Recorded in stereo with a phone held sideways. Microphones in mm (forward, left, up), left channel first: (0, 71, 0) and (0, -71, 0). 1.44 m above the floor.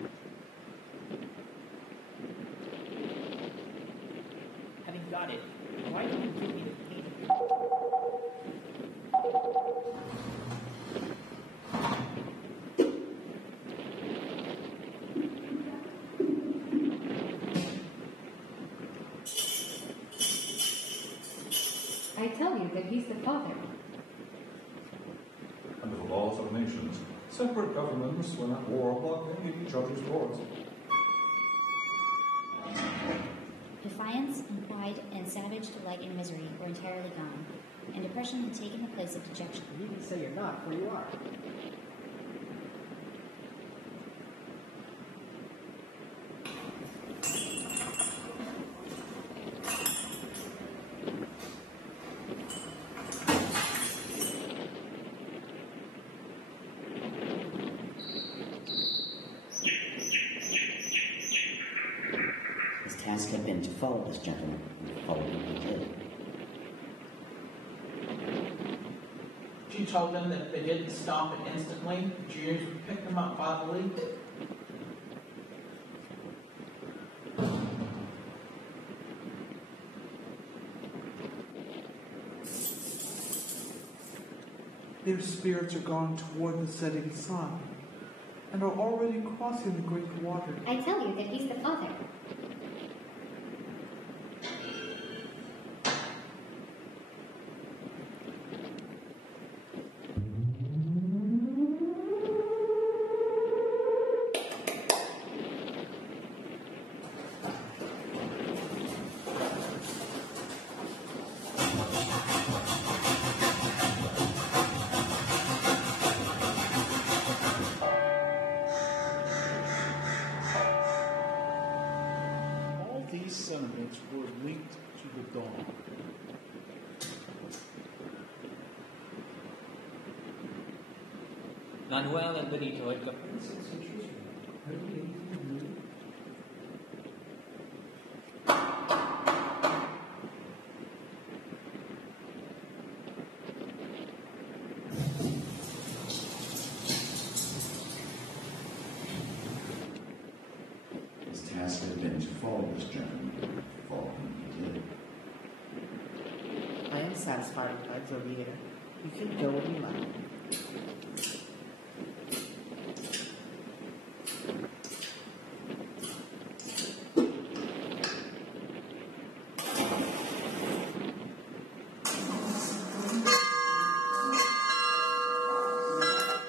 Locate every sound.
4.8 s a man speaking: 60° left (ahead or behind), 0.6 m
7.3 s a phone ringing: 5° left (ahead or behind), 1.6 m
9.8 s a drawer: 30° right (ahead or behind), 0.8 m
12.8 s a whoosh: 70° left (ahead or behind), 0.7 m
15.2 s boiling: 15° right (ahead or behind), 2.5 m
17.6 s a snare drum: 75° left (ahead or behind), 0.9 m
19.3 s a clink: 75° right (ahead or behind), 2 m
22.2 s a woman speaking: 60° left (ahead or behind), 0.5 m
25.8 s a man speaking: 25° left (ahead or behind), 1.4 m
30.9 s a flute: 50° right (ahead or behind), 1.8 m
32.5 s a drawer: 30° right (ahead or behind), 2.5 m
33.8 s a woman speaking: 50° left (ahead or behind), 0.5 m
39.7 s a man speaking: 45° left (ahead or behind), 0.5 m
46.5 s a clink: 10° right (ahead or behind), 1.4 m
53.3 s breaking glass: 10° left (ahead or behind), 2.5 m
58.0 s a bird: 35° right (ahead or behind), 3 m
62.9 s a man speaking: 60° left (ahead or behind), 0.6 m
69.7 s a woman speaking: 5° left (ahead or behind), 1.7 m
74.0 s a cowbell: 20° right (ahead or behind), 1.5 m
77.4 s an explosion: 35° right (ahead or behind), 0.8 m
82.4 s a rattle: 65° right (ahead or behind), 1.0 m
85.0 s a woman speaking: 10° left (ahead or behind), 0.8 m
90.7 s a woman speaking: 50° left (ahead or behind), 0.9 m
94.4 s a clunk: 75° right (ahead or behind), 3 m
100.2 s a whoosh: 5° left (ahead or behind), 0.6 m
104.3 s a clap: 65° right (ahead or behind), 0.7 m
107.0 s running footsteps: 35° right (ahead or behind), 1.6 m; by 112.6 s 45° right (ahead or behind), 4 m
111.6 s sawing: 75° right (ahead or behind), 3 m
117.8 s a bell: 55° right (ahead or behind), 2.0 m
122.8 s a man speaking: 65° right (ahead or behind), 0.5 m
127.0 s a squeak: 30° left (ahead or behind), 2.0 m
131.9 s a man speaking: 45° left (ahead or behind), 0.7 m
133.2 s a man speaking: 5° right (ahead or behind), 2.5 m
138.5 s hammering: 40° right (ahead or behind), 0.7 m
144.9 s running footsteps: 25° right (ahead or behind), 1.5 m; by 149.8 s 45° right (ahead or behind), 3.5 m
151.3 s a man speaking: 80° right, 2.5 m
156.9 s a man speaking: 40° left (ahead or behind), 0.6 m
160.5 s scissors: 65° right (ahead or behind), 1.1 m
167.2 s a whoosh: 35° left (ahead or behind), 0.7 m
169.6 s a splash: 60° right (ahead or behind), 0.6 m
172.1 s a chime: 20° right (ahead or behind), 0.6 m